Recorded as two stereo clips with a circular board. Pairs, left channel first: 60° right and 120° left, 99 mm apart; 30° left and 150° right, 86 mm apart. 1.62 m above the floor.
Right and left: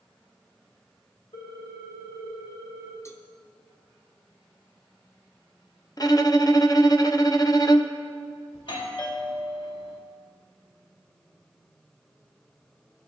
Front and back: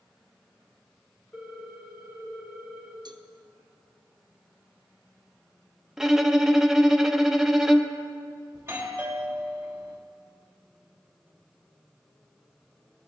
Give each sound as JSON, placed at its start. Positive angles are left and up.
{"t": 1.3, "sound": "a ringtone", "azimuth_deg": -50, "distance_m": 2.5}
{"t": 3.0, "sound": "a cowbell", "azimuth_deg": -120, "distance_m": 0.9}
{"t": 6.0, "sound": "a violin", "azimuth_deg": -65, "distance_m": 0.7}
{"t": 8.5, "sound": "a doorbell", "azimuth_deg": -90, "distance_m": 1.7}